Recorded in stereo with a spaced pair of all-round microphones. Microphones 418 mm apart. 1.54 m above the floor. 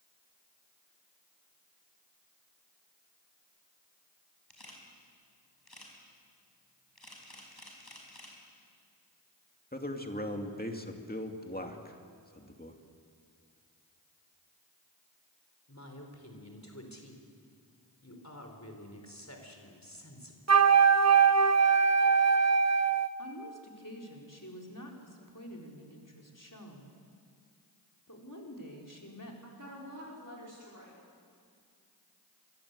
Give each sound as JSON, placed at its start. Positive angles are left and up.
{"t": 4.5, "sound": "a camera shutter", "side_deg": 60, "distance_m": 5.5}
{"t": 9.7, "sound": "a man speaking", "side_deg": 20, "distance_m": 2.5}
{"t": 15.7, "sound": "a woman speaking", "side_deg": 40, "distance_m": 4.5}
{"t": 20.5, "sound": "a flute", "side_deg": -40, "distance_m": 1.0}
{"t": 23.2, "sound": "a woman speaking", "side_deg": 50, "distance_m": 4.0}
{"t": 29.4, "sound": "a woman speaking", "side_deg": -45, "distance_m": 5.0}